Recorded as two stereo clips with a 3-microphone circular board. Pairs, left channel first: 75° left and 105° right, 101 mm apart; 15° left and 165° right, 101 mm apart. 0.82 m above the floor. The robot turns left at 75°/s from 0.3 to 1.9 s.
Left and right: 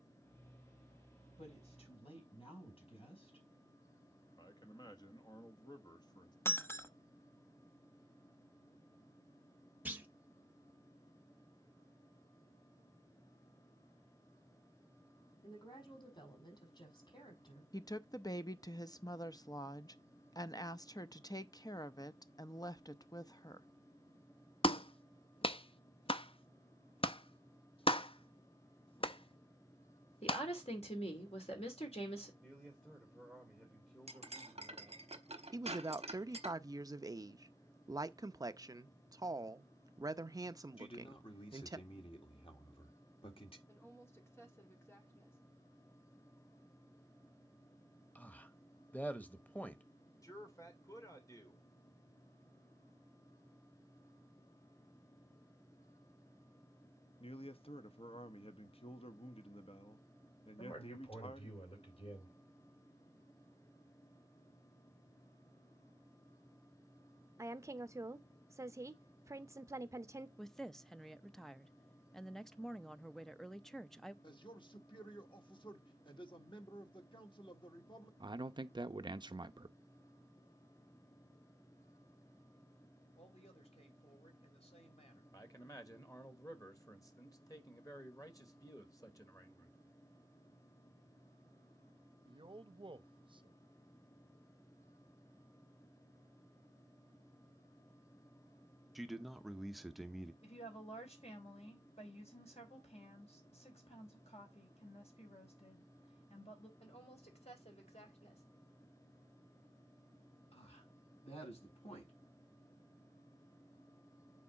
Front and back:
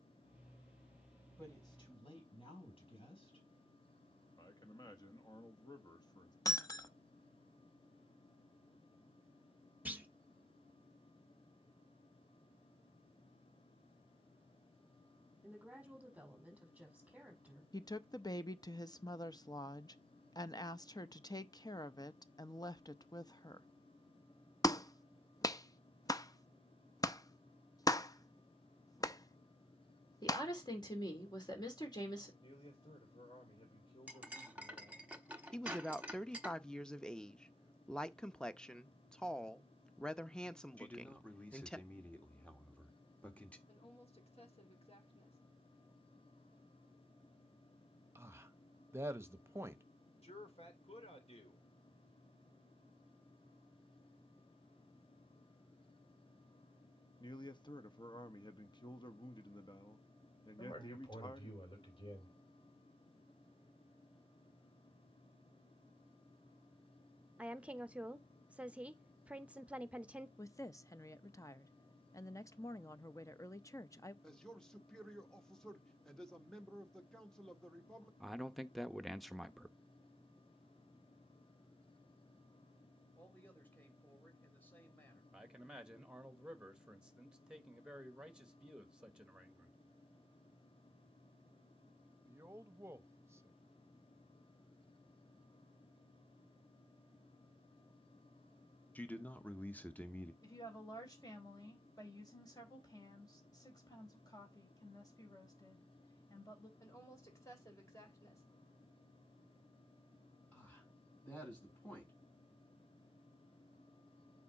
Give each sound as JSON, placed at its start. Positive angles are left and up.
{"t": 1.4, "sound": "a woman speaking", "azimuth_deg": 90, "distance_m": 4.0}
{"t": 4.4, "sound": "a man speaking", "azimuth_deg": 45, "distance_m": 1.3}
{"t": 6.5, "sound": "breaking glass", "azimuth_deg": 25, "distance_m": 0.7}
{"t": 9.8, "sound": "a clunk", "azimuth_deg": -135, "distance_m": 0.9}
{"t": 15.4, "sound": "a woman speaking", "azimuth_deg": 115, "distance_m": 6.0}
{"t": 17.7, "sound": "a woman speaking", "azimuth_deg": 45, "distance_m": 0.6}
{"t": 24.6, "sound": "a clap", "azimuth_deg": 65, "distance_m": 0.5}
{"t": 30.2, "sound": "a woman speaking", "azimuth_deg": 65, "distance_m": 3.0}
{"t": 32.4, "sound": "a man speaking", "azimuth_deg": -15, "distance_m": 2.5}
{"t": 34.1, "sound": "cutlery clinking", "azimuth_deg": -90, "distance_m": 1.1}
{"t": 35.5, "sound": "a woman speaking", "azimuth_deg": -65, "distance_m": 0.6}
{"t": 40.8, "sound": "a man speaking", "azimuth_deg": 90, "distance_m": 1.7}
{"t": 43.7, "sound": "a woman speaking", "azimuth_deg": 10, "distance_m": 2.0}
{"t": 48.1, "sound": "a man speaking", "azimuth_deg": 140, "distance_m": 0.9}
{"t": 50.2, "sound": "a man speaking", "azimuth_deg": 15, "distance_m": 2.5}
{"t": 57.2, "sound": "a man speaking", "azimuth_deg": 55, "distance_m": 0.7}
{"t": 60.6, "sound": "a man speaking", "azimuth_deg": 50, "distance_m": 4.0}
{"t": 67.4, "sound": "a woman speaking", "azimuth_deg": -100, "distance_m": 0.7}
{"t": 70.4, "sound": "a woman speaking", "azimuth_deg": -10, "distance_m": 0.6}
{"t": 74.2, "sound": "a man speaking", "azimuth_deg": 100, "distance_m": 1.2}
{"t": 78.2, "sound": "a man speaking", "azimuth_deg": -75, "distance_m": 0.7}
{"t": 83.2, "sound": "a man speaking", "azimuth_deg": 90, "distance_m": 3.0}
{"t": 85.3, "sound": "a man speaking", "azimuth_deg": 115, "distance_m": 1.3}
{"t": 92.2, "sound": "a man speaking", "azimuth_deg": -110, "distance_m": 0.8}
{"t": 99.0, "sound": "a man speaking", "azimuth_deg": -20, "distance_m": 0.8}
{"t": 100.4, "sound": "a woman speaking", "azimuth_deg": 70, "distance_m": 4.0}
{"t": 106.8, "sound": "a woman speaking", "azimuth_deg": 75, "distance_m": 4.5}
{"t": 110.5, "sound": "a man speaking", "azimuth_deg": 90, "distance_m": 6.0}